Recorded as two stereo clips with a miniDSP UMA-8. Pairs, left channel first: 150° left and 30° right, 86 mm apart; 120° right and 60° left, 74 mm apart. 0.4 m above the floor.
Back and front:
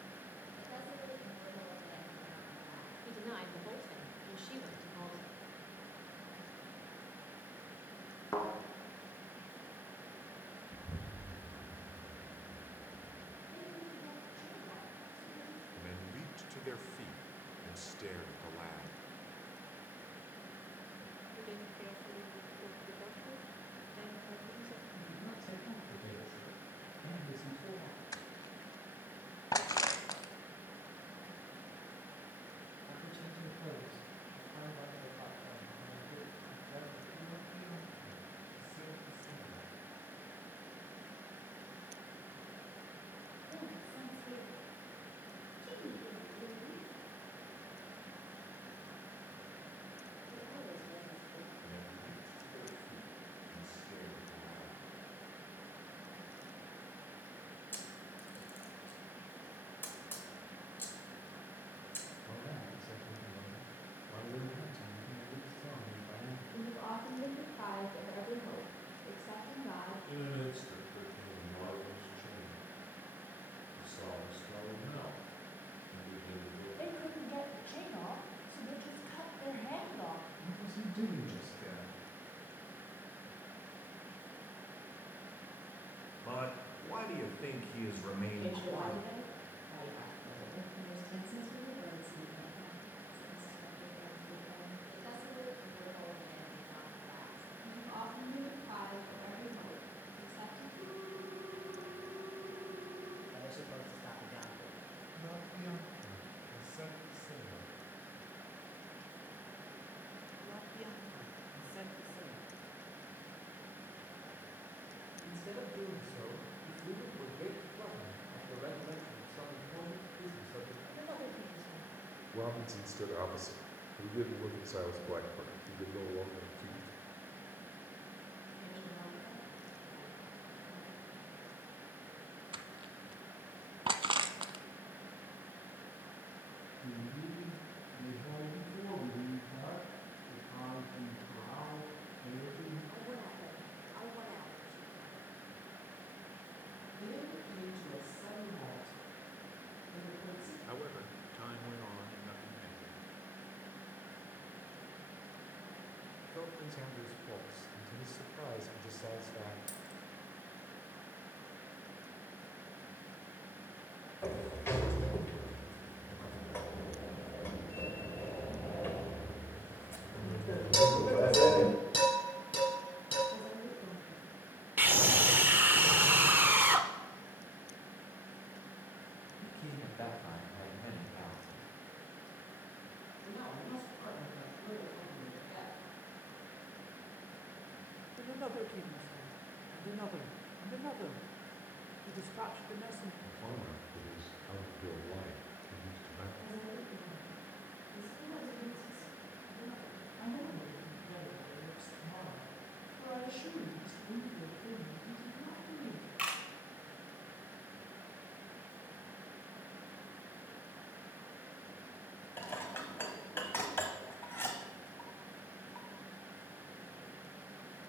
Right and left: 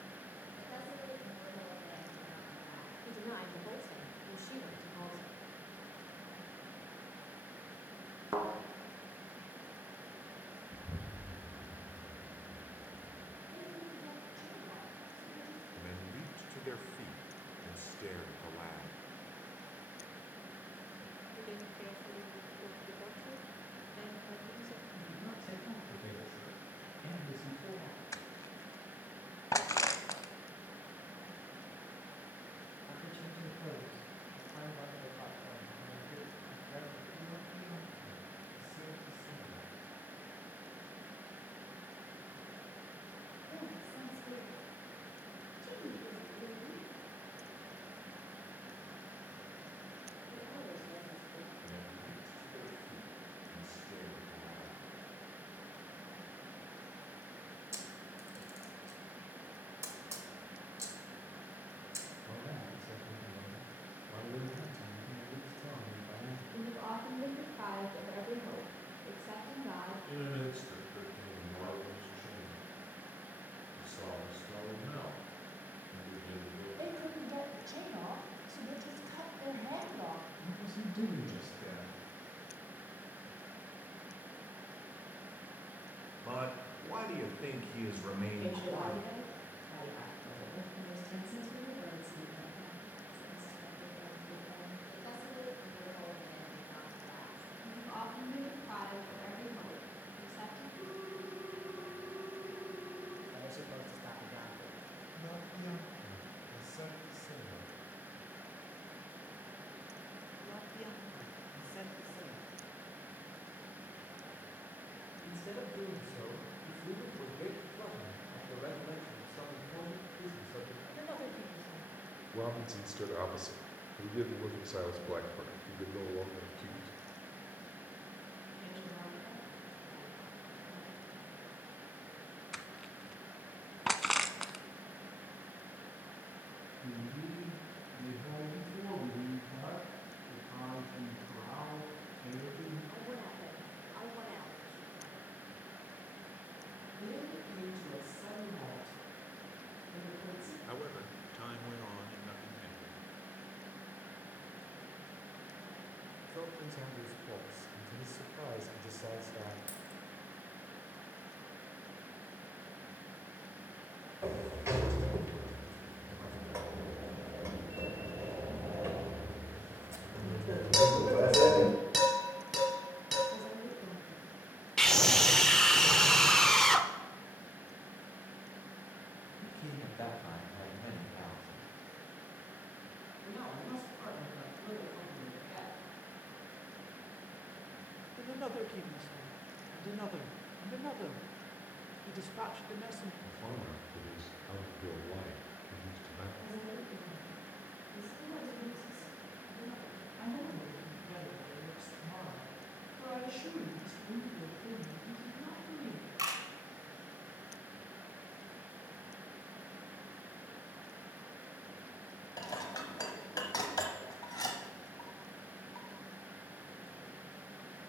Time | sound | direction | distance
0.6 | a woman speaking | 65° right | 3.5 m
3.0 | a woman speaking | 105° right | 1.4 m
8.3 | a thud | 95° left | 1.9 m
10.7 | an explosion | 175° right | 0.9 m
13.5 | a woman speaking | 95° left | 4 m
15.8 | a man speaking | 120° right | 0.8 m
21.4 | a woman speaking | 75° right | 0.9 m
25.0 | a man speaking | 175° left | 1.7 m
28.1 | crushing | 165° right | 0.6 m
32.9 | a man speaking | 55° right | 2.5 m
37.1 | a man speaking | 85° left | 4 m
43.5 | a woman speaking | 100° right | 2.5 m
50.3 | a woman speaking | 90° right | 6 m
51.6 | a man speaking | 100° left | 5 m
57.7 | a camera shutter | 90° left | 1.6 m
62.3 | a man speaking | 75° left | 1.8 m
66.5 | a woman speaking | 110° left | 1.3 m
70.1 | a man speaking | 155° left | 3.5 m
76.8 | a woman speaking | 85° left | 2 m
80.4 | a man speaking | 95° right | 4 m
86.2 | a man speaking | 105° left | 1.6 m
88.4 | a woman speaking | 65° right | 4.5 m
90.8 | a woman speaking | 45° right | 5 m
94.9 | a woman speaking | 85° right | 3.5 m
97.6 | a woman speaking | 45° right | 3.5 m
100.8 | a ringtone | 25° right | 1.1 m
103.3 | a man speaking | 75° left | 1.2 m
105.2 | a man speaking | 105° right | 1.6 m
110.4 | a man speaking | 80° right | 1.1 m
115.2 | a man speaking | 80° right | 1.7 m
120.9 | a woman speaking | 55° right | 1.9 m
122.3 | a man speaking | 10° right | 1.2 m
128.6 | a woman speaking | 145° left | 3.5 m
132.5 | crushing | 35° right | 0.6 m
136.8 | a man speaking | 130° left | 3 m
142.9 | a woman speaking | straight ahead | 1.3 m
146.9 | a woman speaking | 130° left | 4 m
150.7 | a man speaking | 45° right | 0.8 m
156.3 | a man speaking | 75° left | 1.2 m
159.7 | a dropped coin | 55° right | 0.8 m
164.2 | a sliding door | 95° left | 1.1 m
170.7 | dishes clattering | 145° left | 5 m
173.3 | a woman speaking | 95° right | 2 m
174.8 | a scream | 50° right | 0.8 m
179.4 | a man speaking | 155° right | 2 m
183.2 | a man speaking | 145° left | 5 m
188.2 | a woman speaking | 15° right | 0.9 m
193.2 | a man speaking | 70° right | 1.5 m
196.4 | a woman speaking | 85° right | 6.5 m
198.1 | a woman speaking | 90° right | 5.5 m
200.2 | a woman speaking | 135° left | 3.5 m
206.2 | a camera shutter | 45° left | 1.6 m
212.4 | dishes clattering | 145° right | 1.4 m